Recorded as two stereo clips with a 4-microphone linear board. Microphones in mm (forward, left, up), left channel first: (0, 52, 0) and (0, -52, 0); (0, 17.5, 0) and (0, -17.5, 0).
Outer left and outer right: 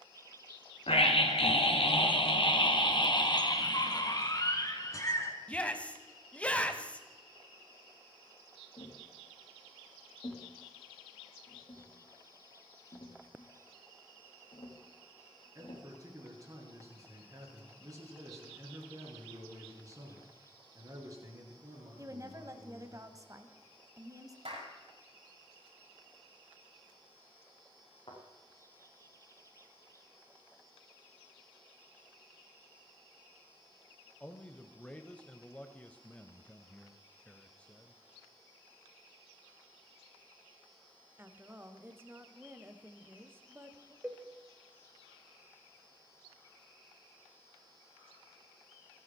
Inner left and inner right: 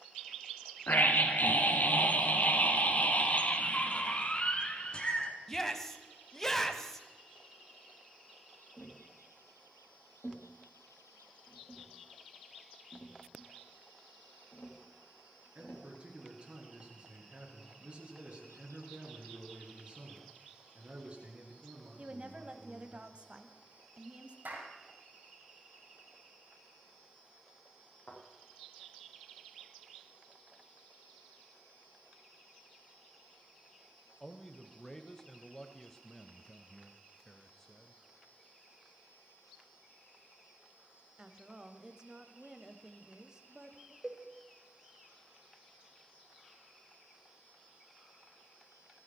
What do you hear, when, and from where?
0.9 s a scream: 65° left (ahead or behind), 2.5 m; by 5.3 s 30° left (ahead or behind), 3 m
5.5 s a shout: 10° left (ahead or behind), 1.6 m
8.8 s tapping: 55° left (ahead or behind), 4.5 m
15.6 s a man speaking: 35° right (ahead or behind), 5.5 m
22.0 s a woman speaking: 30° right (ahead or behind), 1.5 m
24.4 s a clap: 75° right (ahead or behind), 7 m
28.1 s a thud: 55° left (ahead or behind), 9 m
34.2 s a man speaking: 15° left (ahead or behind), 1.0 m
41.2 s a woman speaking: 20° right (ahead or behind), 1.3 m
44.0 s a cowbell: 15° right (ahead or behind), 1.4 m